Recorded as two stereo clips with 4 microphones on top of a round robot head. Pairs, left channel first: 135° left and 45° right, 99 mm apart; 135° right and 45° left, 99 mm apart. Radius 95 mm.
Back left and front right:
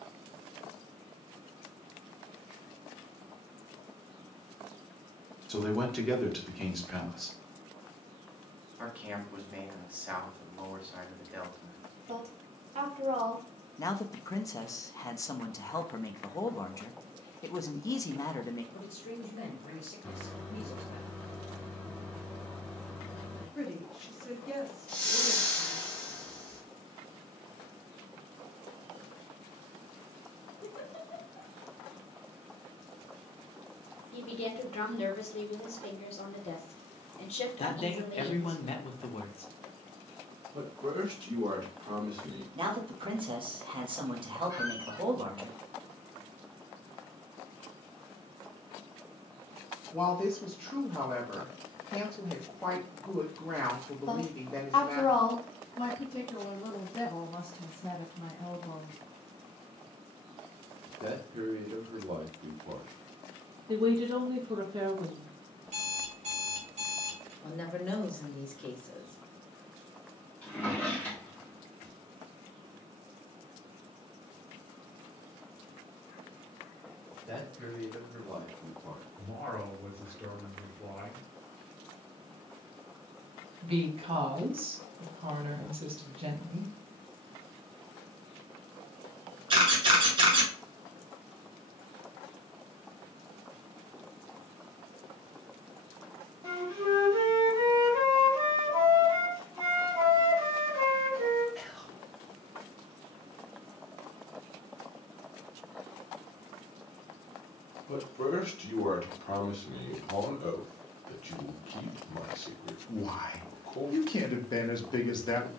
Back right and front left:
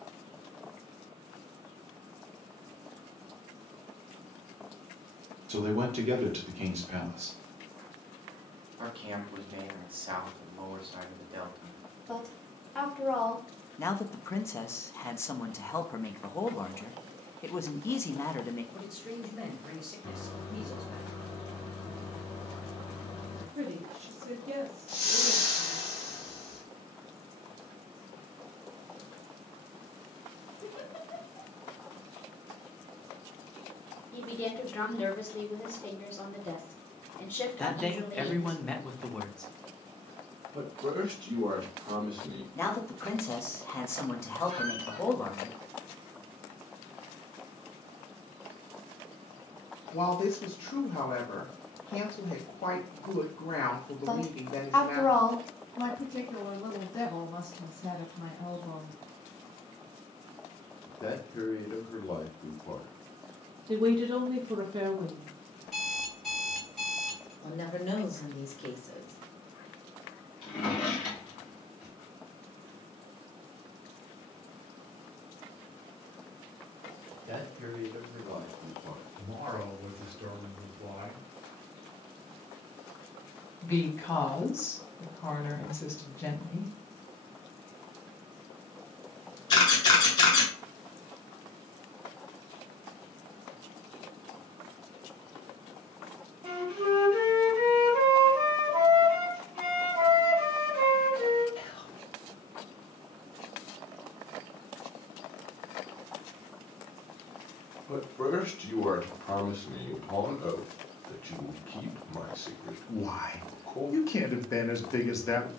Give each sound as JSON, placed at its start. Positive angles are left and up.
{"t": 5.5, "sound": "a man speaking", "azimuth_deg": 45, "distance_m": 0.8}
{"t": 8.8, "sound": "a man speaking", "azimuth_deg": 30, "distance_m": 0.9}
{"t": 12.1, "sound": "a woman speaking", "azimuth_deg": -50, "distance_m": 0.9}
{"t": 13.8, "sound": "a man speaking", "azimuth_deg": 175, "distance_m": 0.5}
{"t": 18.7, "sound": "a man speaking", "azimuth_deg": 140, "distance_m": 0.8}
{"t": 20.0, "sound": "a microwave", "azimuth_deg": -155, "distance_m": 1.6}
{"t": 23.6, "sound": "a woman speaking", "azimuth_deg": 45, "distance_m": 0.7}
{"t": 24.9, "sound": "a whoosh", "azimuth_deg": -145, "distance_m": 1.2}
{"t": 30.6, "sound": "a giggle", "azimuth_deg": -175, "distance_m": 0.9}
{"t": 34.1, "sound": "a woman speaking", "azimuth_deg": 155, "distance_m": 0.7}
{"t": 37.6, "sound": "a man speaking", "azimuth_deg": 145, "distance_m": 0.6}
{"t": 40.5, "sound": "a man speaking", "azimuth_deg": 0, "distance_m": 1.0}
{"t": 42.5, "sound": "a man speaking", "azimuth_deg": -70, "distance_m": 0.8}
{"t": 44.5, "sound": "a squeak", "azimuth_deg": 15, "distance_m": 0.6}
{"t": 49.9, "sound": "a woman speaking", "azimuth_deg": -145, "distance_m": 0.7}
{"t": 54.1, "sound": "a woman speaking", "azimuth_deg": 170, "distance_m": 0.8}
{"t": 55.8, "sound": "a woman speaking", "azimuth_deg": 175, "distance_m": 1.7}
{"t": 60.9, "sound": "a man speaking", "azimuth_deg": -80, "distance_m": 0.5}
{"t": 63.7, "sound": "a woman speaking", "azimuth_deg": 5, "distance_m": 0.6}
{"t": 65.6, "sound": "an alarm clock", "azimuth_deg": -45, "distance_m": 0.7}
{"t": 67.4, "sound": "a woman speaking", "azimuth_deg": -145, "distance_m": 1.2}
{"t": 70.4, "sound": "a drawer", "azimuth_deg": -155, "distance_m": 1.0}
{"t": 77.1, "sound": "a man speaking", "azimuth_deg": 45, "distance_m": 1.3}
{"t": 79.2, "sound": "a man speaking", "azimuth_deg": 25, "distance_m": 1.4}
{"t": 83.6, "sound": "a woman speaking", "azimuth_deg": -70, "distance_m": 0.9}
{"t": 89.5, "sound": "a camera shutter", "azimuth_deg": -85, "distance_m": 0.6}
{"t": 96.4, "sound": "a flute", "azimuth_deg": 5, "distance_m": 1.3}
{"t": 101.5, "sound": "whispering", "azimuth_deg": -130, "distance_m": 0.6}
{"t": 107.9, "sound": "a man speaking", "azimuth_deg": 155, "distance_m": 0.7}
{"t": 112.9, "sound": "a man speaking", "azimuth_deg": 170, "distance_m": 0.7}